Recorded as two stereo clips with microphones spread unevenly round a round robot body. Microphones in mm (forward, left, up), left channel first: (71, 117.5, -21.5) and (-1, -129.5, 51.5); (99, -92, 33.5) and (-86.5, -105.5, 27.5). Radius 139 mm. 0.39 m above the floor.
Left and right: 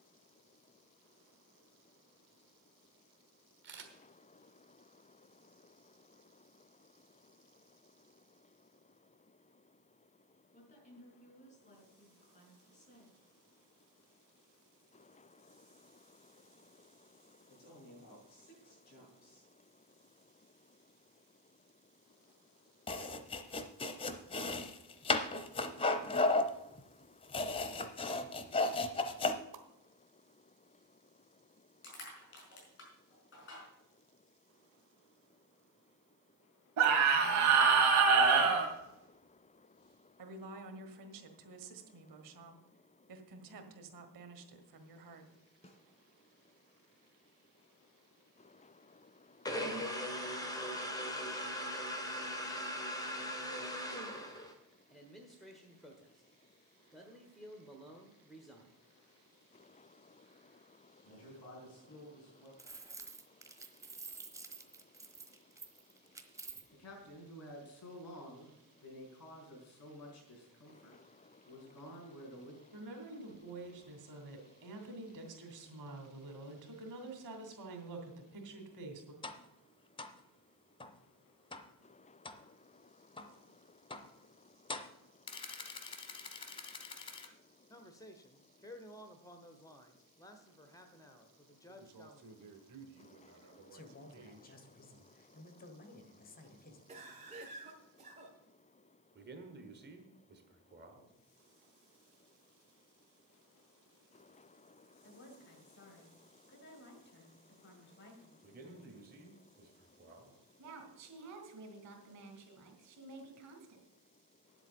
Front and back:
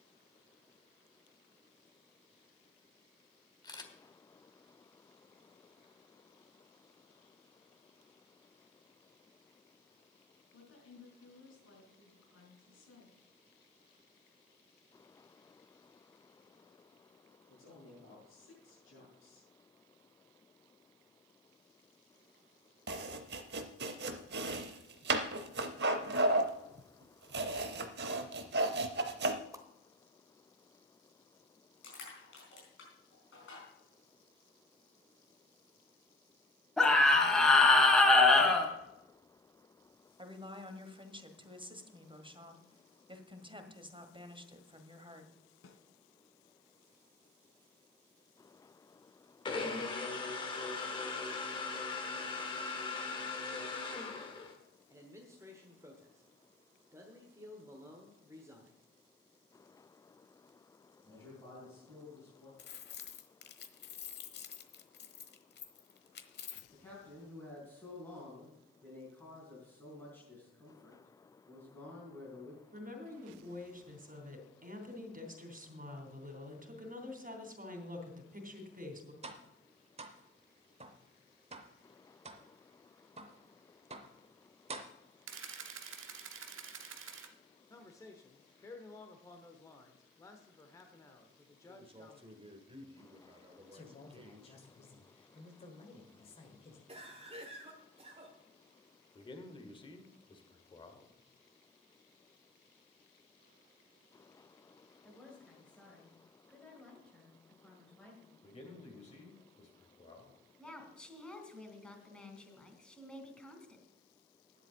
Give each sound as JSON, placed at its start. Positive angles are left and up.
{"t": 3.6, "sound": "a camera shutter", "azimuth_deg": -60, "distance_m": 1.7}
{"t": 10.5, "sound": "a woman speaking", "azimuth_deg": 15, "distance_m": 4.0}
{"t": 17.5, "sound": "a woman speaking", "azimuth_deg": 25, "distance_m": 7.0}
{"t": 22.9, "sound": "chopping", "azimuth_deg": 140, "distance_m": 0.5}
{"t": 29.5, "sound": "a whoosh", "azimuth_deg": -105, "distance_m": 1.4}
{"t": 31.8, "sound": "crushing", "azimuth_deg": 35, "distance_m": 4.5}
{"t": 36.8, "sound": "a scream", "azimuth_deg": -85, "distance_m": 2.5}
{"t": 40.2, "sound": "a woman speaking", "azimuth_deg": -115, "distance_m": 1.7}
{"t": 45.6, "sound": "a snare drum", "azimuth_deg": 5, "distance_m": 1.3}
{"t": 49.5, "sound": "a blender", "azimuth_deg": 50, "distance_m": 1.6}
{"t": 54.9, "sound": "a man speaking", "azimuth_deg": 130, "distance_m": 1.2}
{"t": 61.0, "sound": "a man speaking", "azimuth_deg": 80, "distance_m": 4.0}
{"t": 62.6, "sound": "keys jangling", "azimuth_deg": -20, "distance_m": 1.2}
{"t": 66.7, "sound": "a man speaking", "azimuth_deg": 85, "distance_m": 3.5}
{"t": 72.7, "sound": "a woman speaking", "azimuth_deg": -135, "distance_m": 3.0}
{"t": 79.2, "sound": "tapping", "azimuth_deg": 130, "distance_m": 0.6}
{"t": 85.3, "sound": "a camera shutter", "azimuth_deg": 145, "distance_m": 0.6}
{"t": 87.7, "sound": "a man speaking", "azimuth_deg": 65, "distance_m": 0.9}
{"t": 91.7, "sound": "a man speaking", "azimuth_deg": -125, "distance_m": 1.5}
{"t": 93.7, "sound": "a man speaking", "azimuth_deg": 60, "distance_m": 1.6}
{"t": 96.9, "sound": "a cough", "azimuth_deg": 180, "distance_m": 1.3}
{"t": 99.2, "sound": "a man speaking", "azimuth_deg": -50, "distance_m": 1.6}
{"t": 105.0, "sound": "a woman speaking", "azimuth_deg": 90, "distance_m": 2.0}
{"t": 108.4, "sound": "a man speaking", "azimuth_deg": -45, "distance_m": 2.5}
{"t": 110.6, "sound": "a woman speaking", "azimuth_deg": -80, "distance_m": 3.5}